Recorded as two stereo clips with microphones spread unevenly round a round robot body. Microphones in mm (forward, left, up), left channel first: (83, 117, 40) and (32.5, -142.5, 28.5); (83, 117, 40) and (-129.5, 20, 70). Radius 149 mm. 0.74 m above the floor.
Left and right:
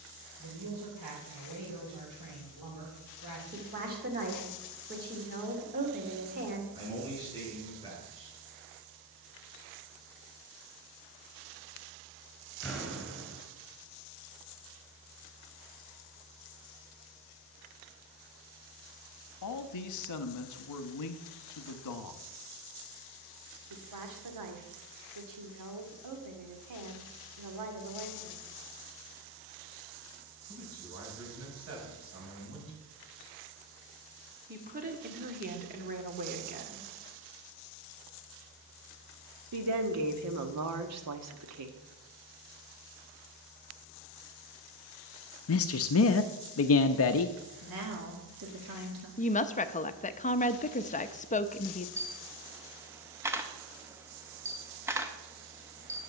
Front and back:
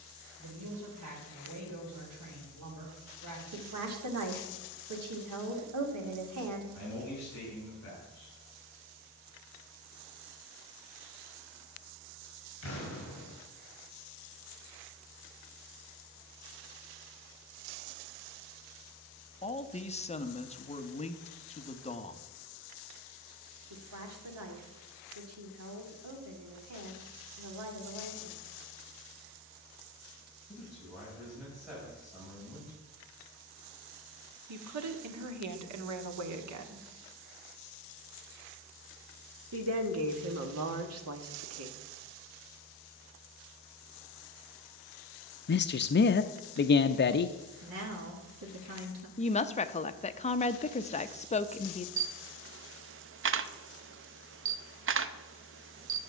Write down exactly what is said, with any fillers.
The mules are packed and the wagons are trained. Lumber, He grass. flashed the knife, which he held open in his hand. I'm only stating the facts. All these sentiments were linked to the dong. He flashed the knife, which he held open in his hand, in the light of the lantern. These two are Brisbane seven, summer and winter. He put it in her hand and ran away again. She then gave him a large slice of the cake. Mister Smith, began Betty. Now, said the kind. You must recollect that Comrade Bickersdyke spoke in his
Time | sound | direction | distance
0.4 | a man speaking | 130° right | 3.5 m
3.5 | a woman speaking | 160° right | 2.5 m
6.7 | a man speaking | 30° right | 6.5 m
12.6 | an explosion | 10° right | 4.5 m
19.4 | a man speaking | 85° left | 1.0 m
23.7 | a woman speaking | 120° right | 1.9 m
30.5 | a man speaking | 65° right | 6 m
34.5 | a woman speaking | 165° right | 1.5 m
39.5 | a woman speaking | 125° right | 1.4 m
45.5 | a man speaking | 50° left | 0.6 m
47.6 | a woman speaking | 130° right | 2.0 m
49.2 | a woman speaking | 35° left | 0.7 m
52.0 | a camera shutter | straight behind | 0.8 m